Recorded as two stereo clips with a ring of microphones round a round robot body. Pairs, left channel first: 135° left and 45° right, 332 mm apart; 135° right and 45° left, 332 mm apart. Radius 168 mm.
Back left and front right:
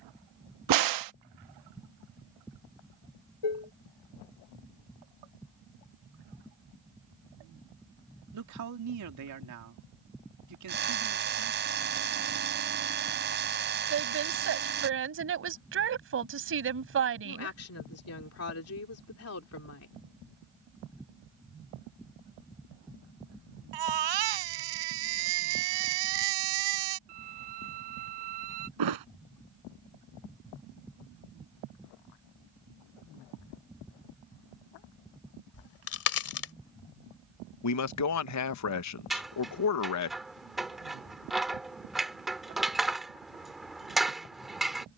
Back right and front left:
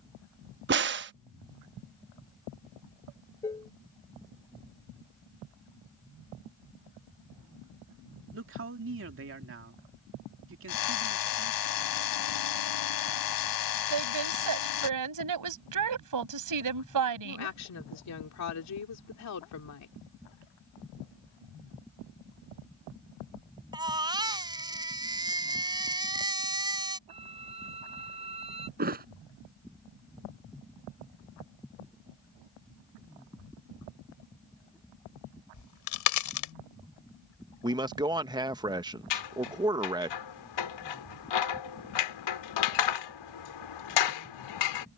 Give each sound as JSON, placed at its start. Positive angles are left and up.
{"t": 0.7, "sound": "a crack", "azimuth_deg": -15}
{"t": 3.4, "sound": "dishes clattering", "azimuth_deg": 145}
{"t": 8.3, "sound": "a man speaking", "azimuth_deg": -10}
{"t": 10.7, "sound": "a drill", "azimuth_deg": -105}
{"t": 13.9, "sound": "a woman speaking", "azimuth_deg": 10}
{"t": 17.2, "sound": "a woman speaking", "azimuth_deg": 180}
{"t": 23.7, "sound": "a baby crying", "azimuth_deg": -35}
{"t": 27.1, "sound": "a violin", "azimuth_deg": -30}
{"t": 28.8, "sound": "a thud", "azimuth_deg": -20}
{"t": 35.5, "sound": "a crack", "azimuth_deg": -175}
{"t": 37.6, "sound": "a man speaking", "azimuth_deg": 120}
{"t": 39.1, "sound": "scissors", "azimuth_deg": -135}